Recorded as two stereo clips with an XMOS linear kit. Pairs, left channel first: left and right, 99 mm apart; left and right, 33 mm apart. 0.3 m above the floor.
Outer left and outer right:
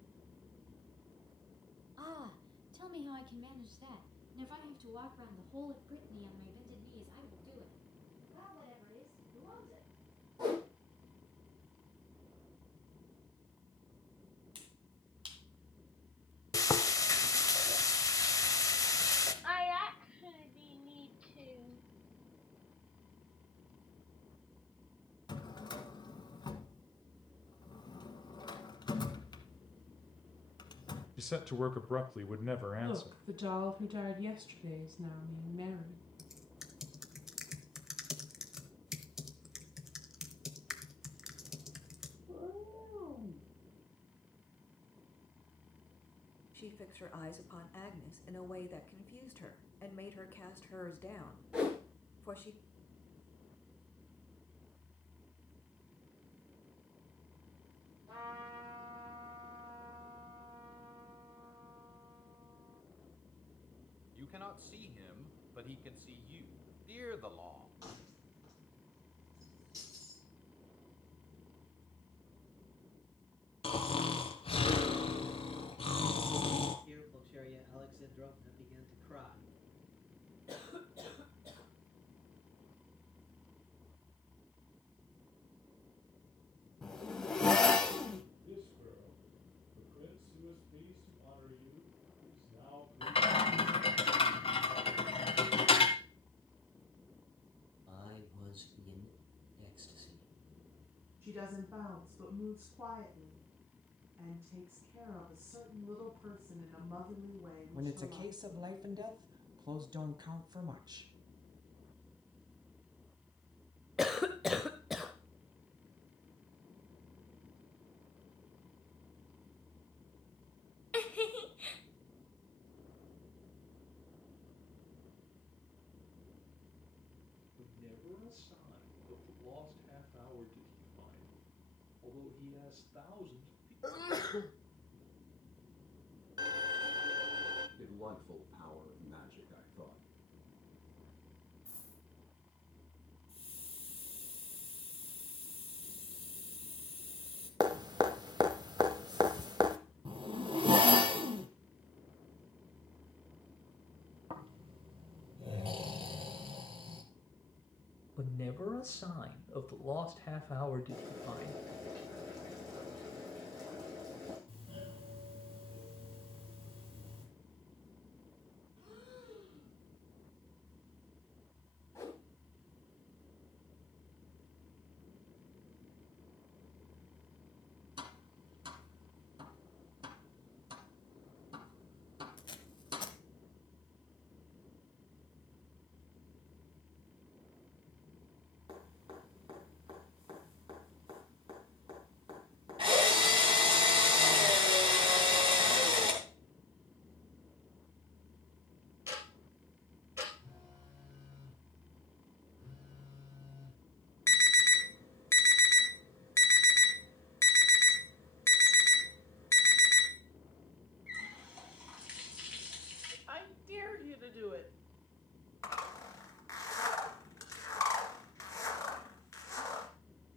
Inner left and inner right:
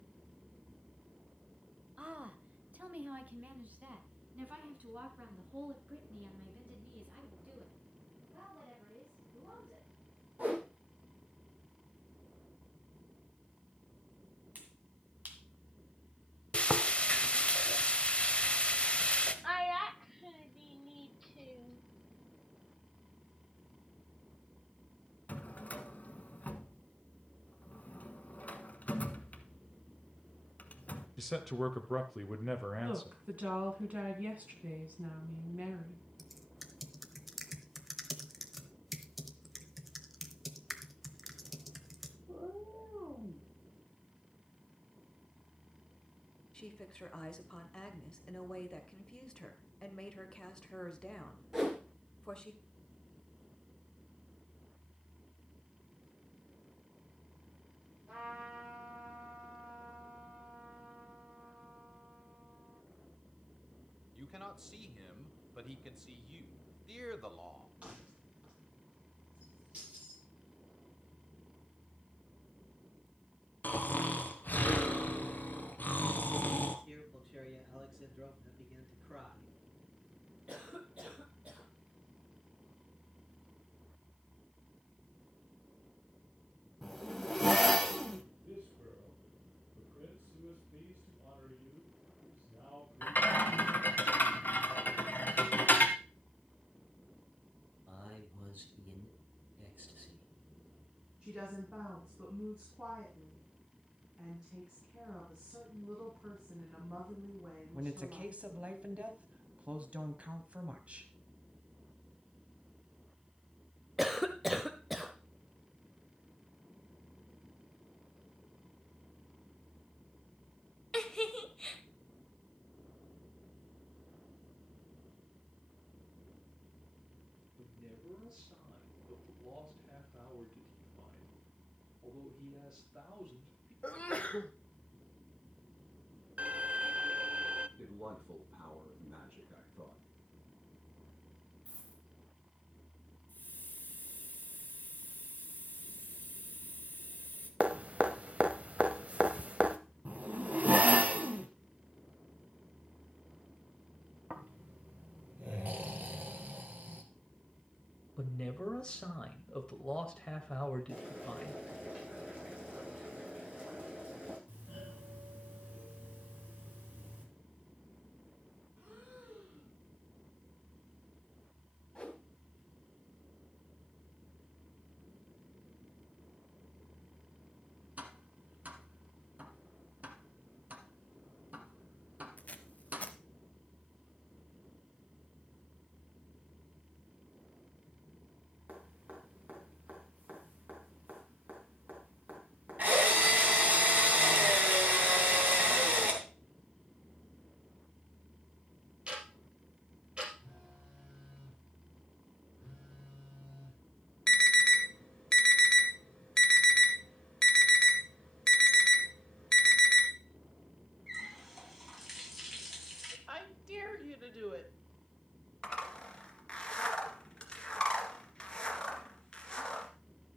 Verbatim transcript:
Ah, tell me how I can manage that. And if I have to walk around the whole of Brittany on my bended knees, I will do it. Well, whatever it is, who owns it? I actually need to. She set to work abruptly, would never answer. Look, the doll who died yesterday is now being married. Whoa. She fixed her eyes upon Agnes in a way that confused her and made her cast hers down, for she... You cannot see him, but he can see you. Fear the law. Here, Pulcheria Alexandrovna began to cry. This girl, the prince who is pleased to honor you, is now I was in ecstasy. She doesn't bounce, but moves quietly and takes care of a certain little person in a motherly way. When it's a case of life and death, clothes don't count for much. Never a sign of the lost half hour did he find, although he asked thousands of people. The delightful power of magic, I thought. But never a sign of the lost half hour did he find. To do it.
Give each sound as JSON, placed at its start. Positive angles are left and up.
{"t": 2.0, "sound": "a woman speaking", "side_deg": -40, "distance_m": 1.1}
{"t": 8.3, "sound": "a woman speaking", "side_deg": -45, "distance_m": 5.0}
{"t": 10.4, "sound": "a whoosh", "side_deg": -45, "distance_m": 5.0}
{"t": 14.6, "sound": "a finger snap", "side_deg": -55, "distance_m": 2.5}
{"t": 16.5, "sound": "frying", "side_deg": 35, "distance_m": 0.9}
{"t": 19.4, "sound": "a child speaking", "side_deg": -10, "distance_m": 0.5}
{"t": 25.3, "sound": "a drawer", "side_deg": 50, "distance_m": 1.1}
{"t": 31.2, "sound": "a man speaking", "side_deg": 0, "distance_m": 0.9}
{"t": 32.8, "sound": "a woman speaking", "side_deg": -50, "distance_m": 3.5}
{"t": 36.2, "sound": "typing on a keyboard", "side_deg": -5, "distance_m": 1.0}
{"t": 42.3, "sound": "a cat meowing", "side_deg": -50, "distance_m": 4.0}
{"t": 46.5, "sound": "a woman speaking", "side_deg": 25, "distance_m": 1.6}
{"t": 51.5, "sound": "a whoosh", "side_deg": -10, "distance_m": 2.5}
{"t": 58.1, "sound": "a trumpet", "side_deg": -35, "distance_m": 9.0}
{"t": 64.2, "sound": "a man speaking", "side_deg": -15, "distance_m": 1.1}
{"t": 67.8, "sound": "keys jangling", "side_deg": -35, "distance_m": 6.0}
{"t": 73.6, "sound": "snoring", "side_deg": 70, "distance_m": 1.4}
{"t": 76.8, "sound": "a man speaking", "side_deg": -10, "distance_m": 4.5}
{"t": 80.5, "sound": "a cough", "side_deg": -30, "distance_m": 9.0}
{"t": 86.8, "sound": "a zipper", "side_deg": 5, "distance_m": 1.3}
{"t": 88.4, "sound": "a man speaking", "side_deg": -60, "distance_m": 4.5}
{"t": 93.0, "sound": "a rattle", "side_deg": 70, "distance_m": 1.5}
{"t": 97.9, "sound": "a man speaking", "side_deg": -55, "distance_m": 5.0}
{"t": 101.2, "sound": "a woman speaking", "side_deg": -25, "distance_m": 3.5}
{"t": 107.7, "sound": "a woman speaking", "side_deg": -45, "distance_m": 1.8}
{"t": 114.0, "sound": "a cough", "side_deg": 0, "distance_m": 0.9}
{"t": 120.9, "sound": "a giggle", "side_deg": 15, "distance_m": 1.0}
{"t": 127.6, "sound": "a man speaking", "side_deg": -20, "distance_m": 6.0}
{"t": 133.8, "sound": "a sneeze", "side_deg": 40, "distance_m": 1.4}
{"t": 136.4, "sound": "a violin", "side_deg": -45, "distance_m": 0.6}
{"t": 137.8, "sound": "a man speaking", "side_deg": -45, "distance_m": 10.0}
{"t": 141.7, "sound": "a dropped coin", "side_deg": -35, "distance_m": 6.0}
{"t": 143.3, "sound": "a hiss", "side_deg": 70, "distance_m": 2.5}
{"t": 147.6, "sound": "dripping", "side_deg": -45, "distance_m": 1.0}
{"t": 150.1, "sound": "a zipper", "side_deg": -60, "distance_m": 1.2}
{"t": 154.3, "sound": "snoring", "side_deg": -65, "distance_m": 1.7}
{"t": 158.2, "sound": "a man speaking", "side_deg": 25, "distance_m": 1.7}
{"t": 160.9, "sound": "boiling", "side_deg": -40, "distance_m": 6.0}
{"t": 164.5, "sound": "a doorbell", "side_deg": -60, "distance_m": 4.0}
{"t": 168.8, "sound": "breathing", "side_deg": -60, "distance_m": 3.0}
{"t": 171.9, "sound": "a whoosh", "side_deg": 30, "distance_m": 2.0}
{"t": 178.0, "sound": "tapping", "side_deg": -55, "distance_m": 1.4}
{"t": 182.4, "sound": "tape being pulled", "side_deg": 50, "distance_m": 1.1}
{"t": 188.7, "sound": "dripping", "side_deg": -50, "distance_m": 3.5}
{"t": 192.8, "sound": "a drill", "side_deg": -55, "distance_m": 3.0}
{"t": 199.1, "sound": "ticking", "side_deg": -30, "distance_m": 3.5}
{"t": 200.4, "sound": "a phone buzzing", "side_deg": -30, "distance_m": 7.5}
{"t": 204.3, "sound": "an alarm", "side_deg": 25, "distance_m": 2.5}
{"t": 211.1, "sound": "a running tap", "side_deg": -10, "distance_m": 1.7}
{"t": 213.3, "sound": "a woman speaking", "side_deg": -20, "distance_m": 1.4}
{"t": 215.6, "sound": "a zipper", "side_deg": 30, "distance_m": 2.0}